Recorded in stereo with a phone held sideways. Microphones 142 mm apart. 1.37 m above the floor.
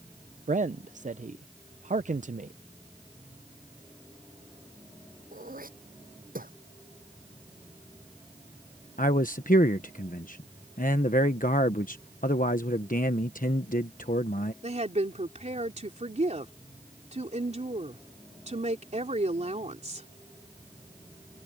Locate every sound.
0.5 s a man speaking: 60° right (ahead or behind)
5.3 s throat clearing: 80° right
9.0 s a man speaking: 70° left (ahead or behind)
14.6 s a woman speaking: 55° right (ahead or behind)